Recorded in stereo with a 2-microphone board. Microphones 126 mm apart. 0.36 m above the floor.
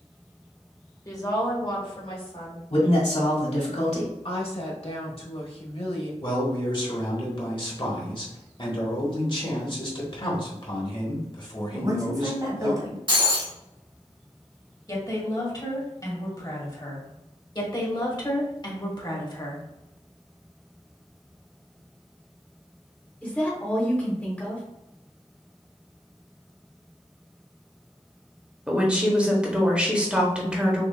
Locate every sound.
1.1 s a woman speaking: 25° left (ahead or behind), 1.2 m; by 2.6 s 50° left (ahead or behind), 1.8 m
2.7 s a man speaking: 60° left (ahead or behind), 1.6 m
4.2 s a woman speaking: 50° left (ahead or behind), 1.1 m
6.2 s a man speaking: 40° left (ahead or behind), 1.4 m
11.7 s a woman speaking: 30° right (ahead or behind), 1.7 m
13.1 s breaking glass: 45° right (ahead or behind), 1.9 m
14.9 s a woman speaking: 30° left (ahead or behind), 1.8 m
17.6 s a woman speaking: 35° left (ahead or behind), 1.3 m
23.2 s a woman speaking: 10° left (ahead or behind), 1.2 m
28.7 s a woman speaking: 10° right (ahead or behind), 1.0 m